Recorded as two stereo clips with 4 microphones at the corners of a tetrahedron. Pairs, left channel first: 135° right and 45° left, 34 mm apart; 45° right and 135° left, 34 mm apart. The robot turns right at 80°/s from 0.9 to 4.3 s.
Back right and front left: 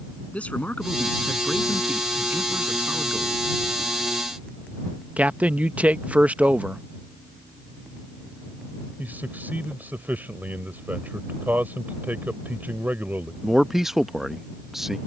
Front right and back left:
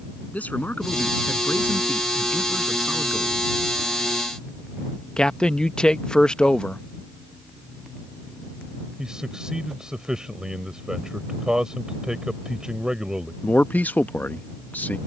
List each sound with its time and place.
0.3 s a man speaking: 85° right; by 3.5 s 120° left
5.2 s a man speaking: 15° left
9.0 s a man speaking: 70° left
13.4 s a man speaking: 30° right